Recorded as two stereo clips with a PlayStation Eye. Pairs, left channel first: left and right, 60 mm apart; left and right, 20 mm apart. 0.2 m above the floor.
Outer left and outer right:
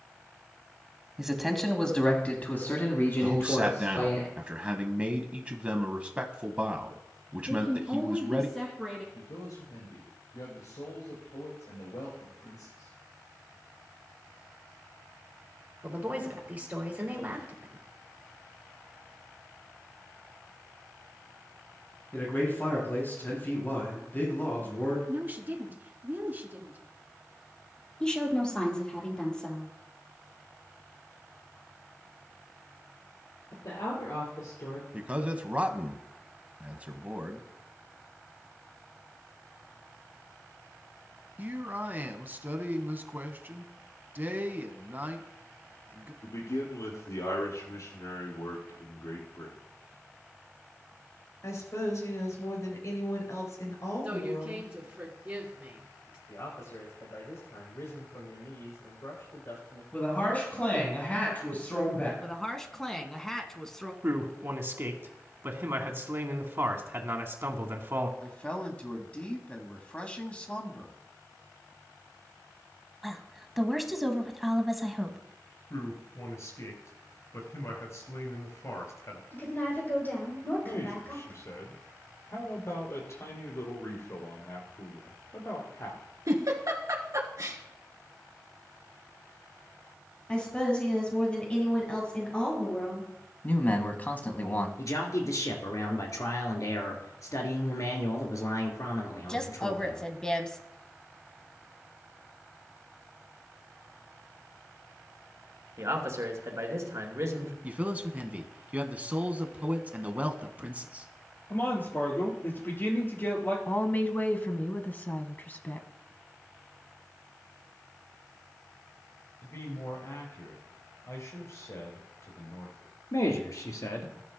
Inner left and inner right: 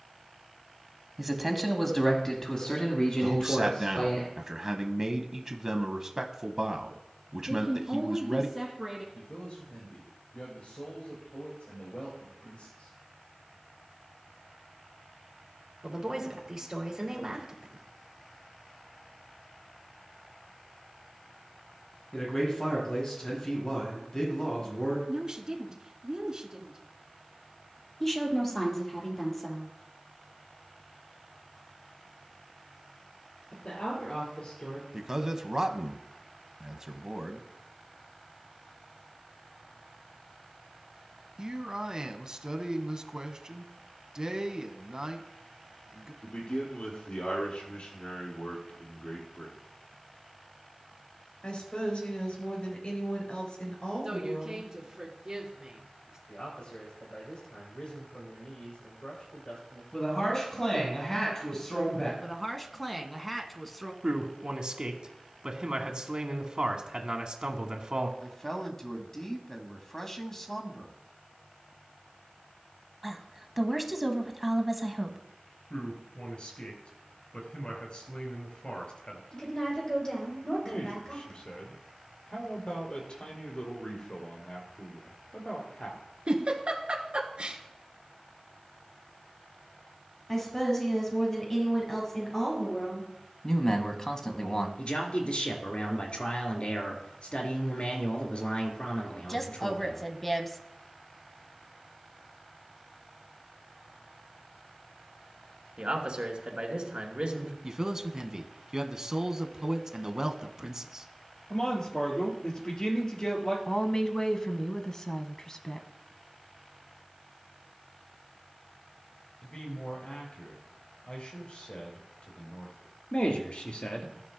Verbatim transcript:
His attention was directed to a certain region in Taurus. The host sat down after having made each of them a respectful bow, which they meant that he was ready. Separated. To those who envy, you have the souls of poets and the wealth of princes. Well, the boys got these stories and they laughed at them. In a great fireplace, ten feet wide, big logs roared. No, she didn't. Really, she didn't. He showed no signs of having done so. At the outer office door. Because it's rotten, answered Board. Here I am studying this question day and night. To begin with the Irish missionary work in Great Britain. I suppose he knows more than anyone else in all the world. So you came to forgive me. The officer had by this time risen from their knees and brushed the dust. With a harsh clang, a hat was thrown back. With a harsh clang, a hat was thrown. Through one escaped, but him I had slain in the forest had not I stumbled and fallen. I fell into a deep and refreshing slumber. Well, the worst is over with all of us, I hope. Through one escaped, but him I had slain in the forest had. He could neither go down nor come back up. She said, how about a tiny little refill on that food? About half. I suppose he knows more than anyone else in all the world. New men were constantly wanted. He jockeyed the ship around by trial and error, studying the manual that was lying prominently on the Just over it, said Bibbs. The officers had by this time risen. You fill us with envy. You have the souls of poets and the wealth of princes. Come on, Spargo. It's beginning to get like... All made way for me with a silent respect. To be more accurate, I should have said to the north. Major, she said,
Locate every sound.
1.2 s a man speaking: 10° right (ahead or behind), 1.5 m; by 4.2 s 50° left (ahead or behind), 3 m
3.2 s a man speaking: 20° right (ahead or behind), 1.1 m
7.5 s a woman speaking: 5° left (ahead or behind), 2.5 m
9.1 s a man speaking: 80° left, 6.5 m
15.8 s a woman speaking: 25° right (ahead or behind), 4 m
22.1 s a man speaking: 35° left (ahead or behind), 7.5 m
25.1 s a woman speaking: 30° right (ahead or behind), 2.5 m
28.0 s a woman speaking: 15° left (ahead or behind), 4 m
33.5 s a woman speaking: 70° left (ahead or behind), 4 m
34.9 s a man speaking: 25° right (ahead or behind), 1.2 m
41.4 s a man speaking: 35° right (ahead or behind), 1.2 m
46.2 s a man speaking: 65° left (ahead or behind), 4.5 m
51.4 s a woman speaking: 60° left (ahead or behind), 4 m
54.0 s a woman speaking: 20° right (ahead or behind), 2.5 m
56.3 s a man speaking: 50° left (ahead or behind), 8 m
59.9 s a woman speaking: 25° left (ahead or behind), 6.5 m
62.2 s a woman speaking: 10° left (ahead or behind), 1.7 m
64.0 s a man speaking: 40° right (ahead or behind), 2.0 m
68.2 s a man speaking: 20° left (ahead or behind), 1.6 m
73.0 s a woman speaking: centre (ahead or behind), 1.3 m
75.7 s a man speaking: 55° left (ahead or behind), 4.5 m
79.3 s a woman speaking: 35° left (ahead or behind), 7 m
80.6 s a man speaking: 55° left (ahead or behind), 5 m
86.3 s a giggle: 65° right (ahead or behind), 2 m
90.3 s a woman speaking: 15° left (ahead or behind), 6 m
93.4 s a man speaking: 30° left (ahead or behind), 1.5 m
94.8 s a man speaking: 65° left (ahead or behind), 3.5 m
99.3 s a woman speaking: 10° left (ahead or behind), 1.2 m
105.8 s a man speaking: 55° right (ahead or behind), 3 m
107.6 s a man speaking: 25° right (ahead or behind), 1.4 m
111.5 s a man speaking: 35° left (ahead or behind), 3.5 m
113.7 s a woman speaking: 30° left (ahead or behind), 1.2 m
119.4 s a man speaking: 55° left (ahead or behind), 4.5 m
123.1 s a man speaking: 70° left (ahead or behind), 3 m